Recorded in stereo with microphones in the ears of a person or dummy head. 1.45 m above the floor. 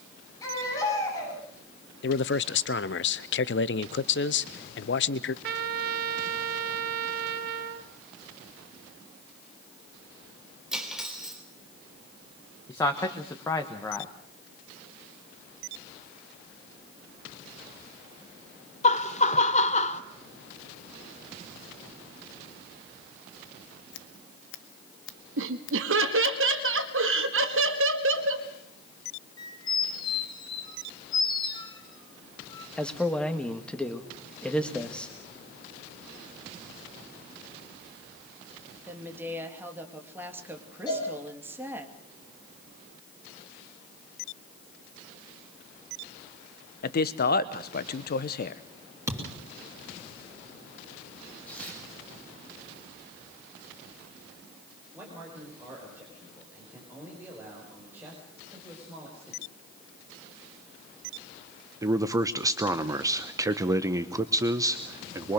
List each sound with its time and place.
0.4 s a baby crying: 20° left (ahead or behind), 10 m
2.0 s a man speaking: 55° left (ahead or behind), 0.6 m
5.4 s a trumpet: 55° right (ahead or behind), 1.2 m
10.7 s cutlery clinking: centre (ahead or behind), 3.5 m
12.7 s a man speaking: 15° left (ahead or behind), 1.2 m
18.8 s laughter: 40° left (ahead or behind), 1.0 m
23.9 s scissors: 65° left (ahead or behind), 0.8 m
25.4 s laughter: 75° right (ahead or behind), 1.7 m
29.4 s a squeak: 25° left (ahead or behind), 4 m
32.8 s a man speaking: 5° left (ahead or behind), 1.6 m
38.9 s a woman speaking: 10° right (ahead or behind), 2.5 m
40.9 s a cowbell: 25° left (ahead or behind), 6.5 m
46.8 s a man speaking: 50° left (ahead or behind), 0.9 m
49.1 s a thud: 20° right (ahead or behind), 3 m
51.5 s tearing paper: 10° left (ahead or behind), 8.5 m
54.9 s a man speaking: 10° right (ahead or behind), 5 m
61.8 s a man speaking: 15° right (ahead or behind), 0.7 m